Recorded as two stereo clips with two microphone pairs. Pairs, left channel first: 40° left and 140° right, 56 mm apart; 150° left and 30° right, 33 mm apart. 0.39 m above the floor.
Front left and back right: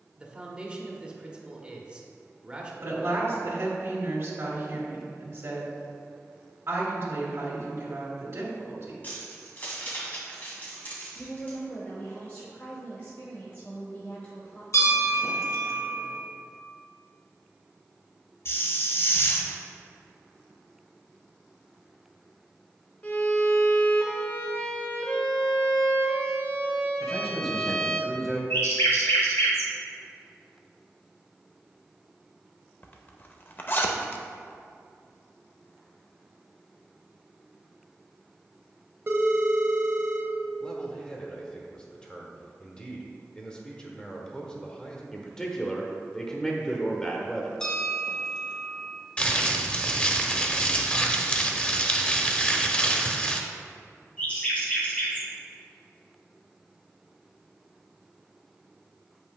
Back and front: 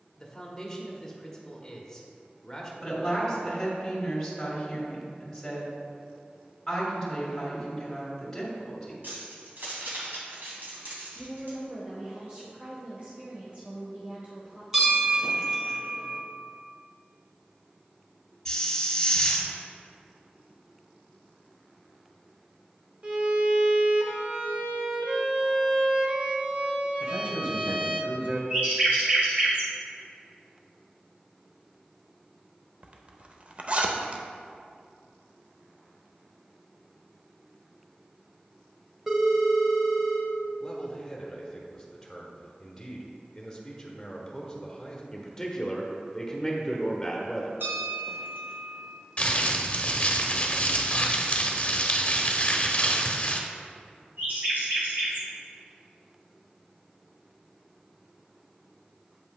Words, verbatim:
The foundation of this principle is But at rational. last the head bee nurse got a hearing and said, I can tell you how you can get out of the difficulty. You will remember that we had a surprising experience when we began to apply. Attention, Suzette Cruiser. Level-headed, I think was the term. Indeed, in the speech of Mariposa, the highest... In particular, they can make good or bad weather.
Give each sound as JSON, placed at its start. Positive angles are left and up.
{"t": 0.2, "sound": "a man speaking", "azimuth_deg": -165, "distance_m": 0.9}
{"t": 2.8, "sound": "a woman speaking", "azimuth_deg": -125, "distance_m": 1.7}
{"t": 9.0, "sound": "keys jangling", "azimuth_deg": -15, "distance_m": 1.8}
{"t": 11.2, "sound": "a woman speaking", "azimuth_deg": 10, "distance_m": 1.3}
{"t": 14.7, "sound": "a bell", "azimuth_deg": 45, "distance_m": 2.0}
{"t": 18.4, "sound": "a hiss", "azimuth_deg": 75, "distance_m": 1.2}
{"t": 23.0, "sound": "a violin", "azimuth_deg": 0, "distance_m": 0.9}
{"t": 27.0, "sound": "a man speaking", "azimuth_deg": -50, "distance_m": 1.7}
{"t": 28.5, "sound": "a bird", "azimuth_deg": 15, "distance_m": 2.0}
{"t": 32.8, "sound": "a zipper", "azimuth_deg": 5, "distance_m": 0.6}
{"t": 39.1, "sound": "a phone ringing", "azimuth_deg": -105, "distance_m": 1.0}
{"t": 40.6, "sound": "a man speaking", "azimuth_deg": 85, "distance_m": 1.0}
{"t": 45.1, "sound": "a man speaking", "azimuth_deg": 105, "distance_m": 0.9}
{"t": 47.6, "sound": "a bell", "azimuth_deg": -40, "distance_m": 1.4}
{"t": 49.2, "sound": "crumpling", "azimuth_deg": 105, "distance_m": 0.6}
{"t": 54.2, "sound": "a bird", "azimuth_deg": -25, "distance_m": 2.5}